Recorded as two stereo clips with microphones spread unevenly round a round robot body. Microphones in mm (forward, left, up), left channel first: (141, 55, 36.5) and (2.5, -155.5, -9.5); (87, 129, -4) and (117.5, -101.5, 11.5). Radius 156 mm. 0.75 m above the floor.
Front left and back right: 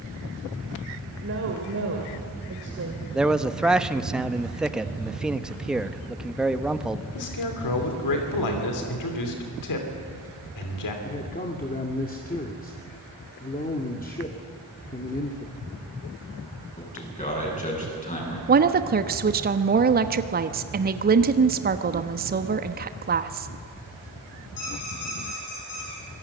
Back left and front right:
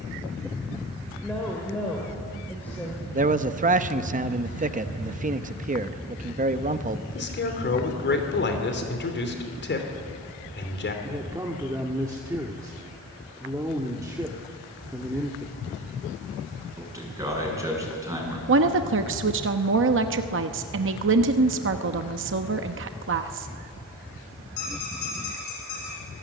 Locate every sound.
1.2 s a woman speaking: 175° right, 2 m
3.1 s a man speaking: 60° right, 0.9 m
7.2 s a man speaking: 60° left, 3 m
11.0 s a man speaking: 5° right, 2.0 m
16.8 s a man speaking: 5° right, 9 m
18.5 s a woman speaking: 100° right, 1.0 m
24.6 s a squeak: 115° left, 8 m